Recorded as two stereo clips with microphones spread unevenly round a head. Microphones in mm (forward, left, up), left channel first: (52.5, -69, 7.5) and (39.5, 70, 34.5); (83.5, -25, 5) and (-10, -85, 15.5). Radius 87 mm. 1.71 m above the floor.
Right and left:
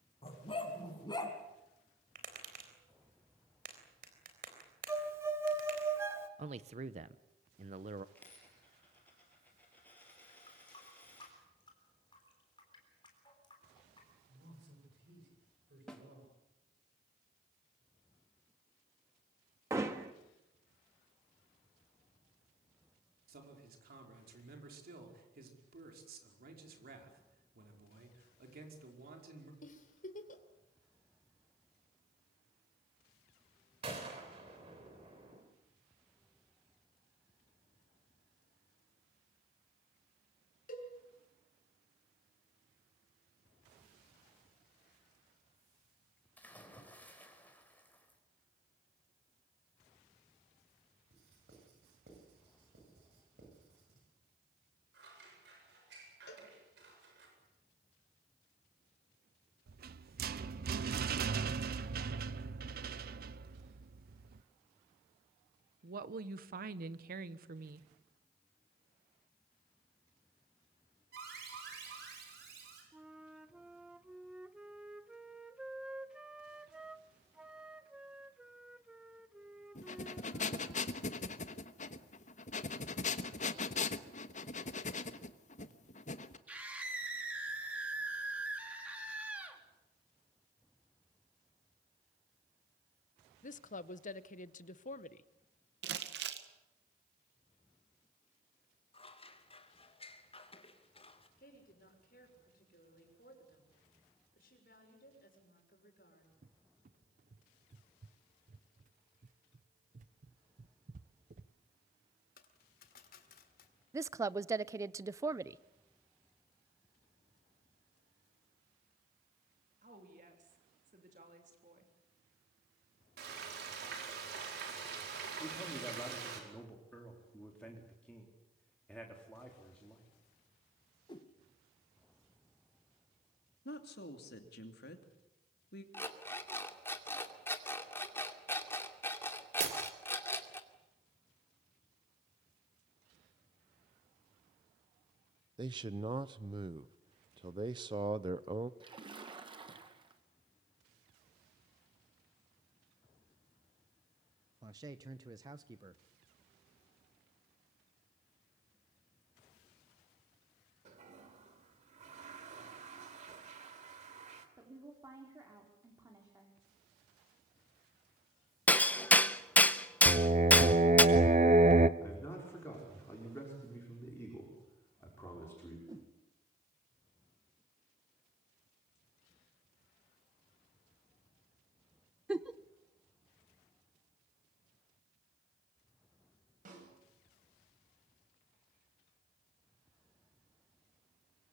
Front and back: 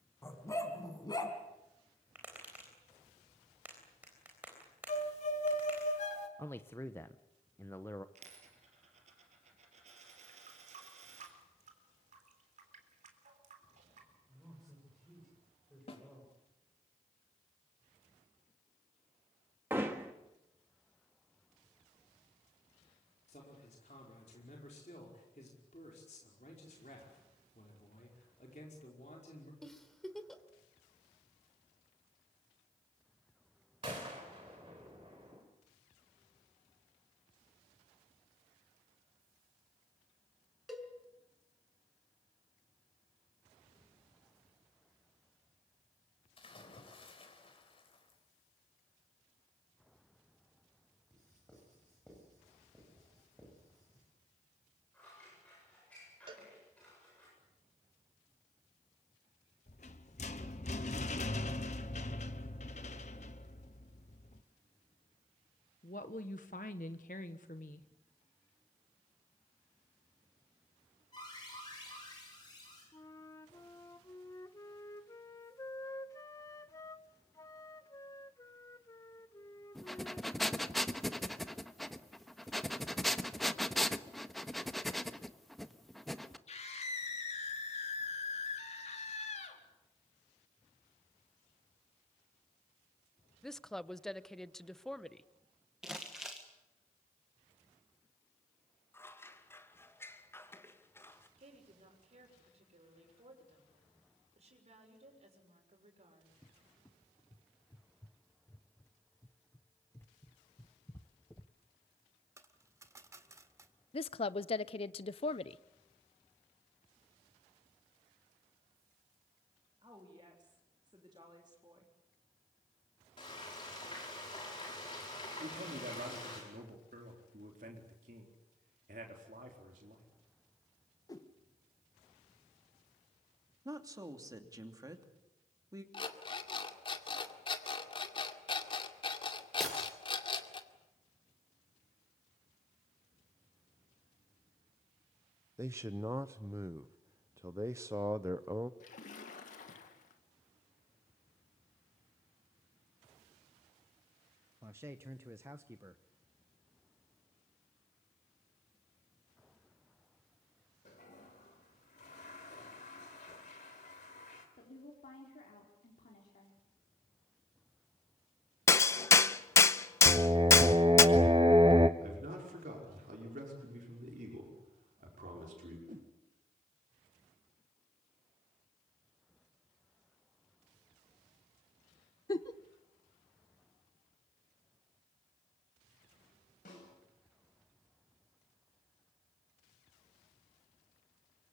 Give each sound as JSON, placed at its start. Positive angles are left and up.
{"t": 0.2, "sound": "a dog barking", "azimuth_deg": -35, "distance_m": 4.0}
{"t": 2.1, "sound": "tapping", "azimuth_deg": 135, "distance_m": 4.0}
{"t": 4.9, "sound": "a violin", "azimuth_deg": 30, "distance_m": 2.5}
{"t": 6.4, "sound": "a man speaking", "azimuth_deg": 110, "distance_m": 0.8}
{"t": 8.2, "sound": "a dropped coin", "azimuth_deg": -170, "distance_m": 4.0}
{"t": 10.3, "sound": "a running tap", "azimuth_deg": -155, "distance_m": 3.5}
{"t": 14.3, "sound": "a man speaking", "azimuth_deg": 120, "distance_m": 8.0}
{"t": 15.9, "sound": "a snare drum", "azimuth_deg": 0, "distance_m": 4.0}
{"t": 19.7, "sound": "hammering", "azimuth_deg": 150, "distance_m": 1.3}
{"t": 23.3, "sound": "a man speaking", "azimuth_deg": 85, "distance_m": 5.0}
{"t": 29.6, "sound": "a giggle", "azimuth_deg": -55, "distance_m": 3.0}
{"t": 33.8, "sound": "a gunshot", "azimuth_deg": 150, "distance_m": 3.5}
{"t": 40.7, "sound": "a cowbell", "azimuth_deg": -60, "distance_m": 5.5}
{"t": 46.4, "sound": "a splash", "azimuth_deg": -5, "distance_m": 4.0}
{"t": 51.1, "sound": "writing", "azimuth_deg": 120, "distance_m": 8.0}
{"t": 54.9, "sound": "scissors", "azimuth_deg": 115, "distance_m": 8.5}
{"t": 56.3, "sound": "a cowbell", "azimuth_deg": -115, "distance_m": 2.5}
{"t": 59.7, "sound": "a rattle", "azimuth_deg": 85, "distance_m": 0.9}
{"t": 65.8, "sound": "a woman speaking", "azimuth_deg": 85, "distance_m": 1.2}
{"t": 71.1, "sound": "an alarm", "azimuth_deg": 100, "distance_m": 9.0}
{"t": 72.9, "sound": "a flute", "azimuth_deg": 60, "distance_m": 0.8}
{"t": 79.8, "sound": "breathing", "azimuth_deg": -60, "distance_m": 1.2}
{"t": 86.5, "sound": "a scream", "azimuth_deg": 15, "distance_m": 4.5}
{"t": 93.4, "sound": "a woman speaking", "azimuth_deg": -55, "distance_m": 0.9}
{"t": 95.8, "sound": "crumpling", "azimuth_deg": 125, "distance_m": 1.7}
{"t": 98.9, "sound": "scissors", "azimuth_deg": -35, "distance_m": 2.5}
{"t": 101.4, "sound": "a woman speaking", "azimuth_deg": -125, "distance_m": 6.5}
{"t": 106.4, "sound": "a cupboard door", "azimuth_deg": 110, "distance_m": 0.7}
{"t": 112.4, "sound": "a dropped coin", "azimuth_deg": -100, "distance_m": 1.8}
{"t": 113.9, "sound": "a woman speaking", "azimuth_deg": 50, "distance_m": 0.6}
{"t": 119.8, "sound": "a woman speaking", "azimuth_deg": 145, "distance_m": 3.5}
{"t": 123.2, "sound": "frying", "azimuth_deg": 100, "distance_m": 5.0}
{"t": 125.4, "sound": "a man speaking", "azimuth_deg": -170, "distance_m": 4.0}
{"t": 131.1, "sound": "a whoosh", "azimuth_deg": -25, "distance_m": 1.8}
{"t": 133.7, "sound": "a woman speaking", "azimuth_deg": -90, "distance_m": 2.5}
{"t": 135.9, "sound": "an alarm clock", "azimuth_deg": -5, "distance_m": 2.0}
{"t": 139.6, "sound": "breaking glass", "azimuth_deg": 125, "distance_m": 3.0}
{"t": 145.6, "sound": "a man speaking", "azimuth_deg": 145, "distance_m": 0.6}
{"t": 148.8, "sound": "a splash", "azimuth_deg": 40, "distance_m": 2.0}
{"t": 154.6, "sound": "a man speaking", "azimuth_deg": 150, "distance_m": 0.8}
{"t": 160.8, "sound": "a toilet flushing", "azimuth_deg": 70, "distance_m": 2.5}
{"t": 164.6, "sound": "a woman speaking", "azimuth_deg": 30, "distance_m": 4.0}
{"t": 168.7, "sound": "hammering", "azimuth_deg": 5, "distance_m": 0.7}
{"t": 170.1, "sound": "singing", "azimuth_deg": 145, "distance_m": 0.7}
{"t": 172.0, "sound": "a man speaking", "azimuth_deg": -165, "distance_m": 5.5}
{"t": 175.9, "sound": "a whoosh", "azimuth_deg": 165, "distance_m": 1.8}
{"t": 182.3, "sound": "a giggle", "azimuth_deg": 45, "distance_m": 0.7}
{"t": 186.7, "sound": "a snare drum", "azimuth_deg": 70, "distance_m": 10.0}